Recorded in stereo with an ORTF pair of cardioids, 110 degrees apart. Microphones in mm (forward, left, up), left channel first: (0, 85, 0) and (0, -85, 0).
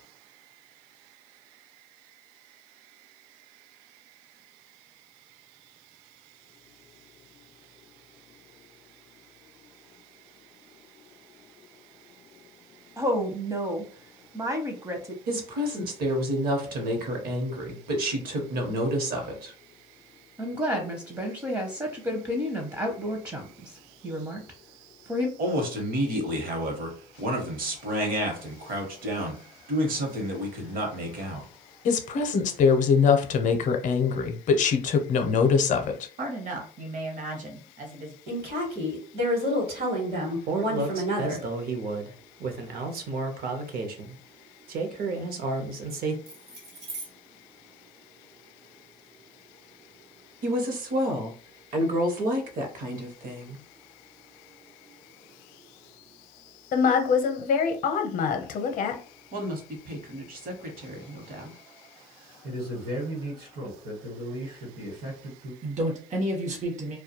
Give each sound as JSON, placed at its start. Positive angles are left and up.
{"t": 13.0, "sound": "a woman speaking", "azimuth_deg": -20, "distance_m": 0.5}
{"t": 15.3, "sound": "a woman speaking", "azimuth_deg": -70, "distance_m": 0.9}
{"t": 20.4, "sound": "a woman speaking", "azimuth_deg": -20, "distance_m": 0.5}
{"t": 25.4, "sound": "a man speaking", "azimuth_deg": -65, "distance_m": 1.0}
{"t": 31.9, "sound": "a woman speaking", "azimuth_deg": 50, "distance_m": 0.6}
{"t": 36.2, "sound": "a woman speaking", "azimuth_deg": -50, "distance_m": 0.7}
{"t": 38.3, "sound": "a woman speaking", "azimuth_deg": -65, "distance_m": 1.1}
{"t": 40.5, "sound": "a man speaking", "azimuth_deg": -65, "distance_m": 0.7}
{"t": 46.3, "sound": "keys jangling", "azimuth_deg": -65, "distance_m": 1.2}
{"t": 50.4, "sound": "a woman speaking", "azimuth_deg": -60, "distance_m": 0.8}
{"t": 56.7, "sound": "a woman speaking", "azimuth_deg": 55, "distance_m": 0.6}
{"t": 59.3, "sound": "a woman speaking", "azimuth_deg": -60, "distance_m": 1.0}
{"t": 62.4, "sound": "a man speaking", "azimuth_deg": -60, "distance_m": 1.1}
{"t": 65.6, "sound": "a man speaking", "azimuth_deg": -45, "distance_m": 0.9}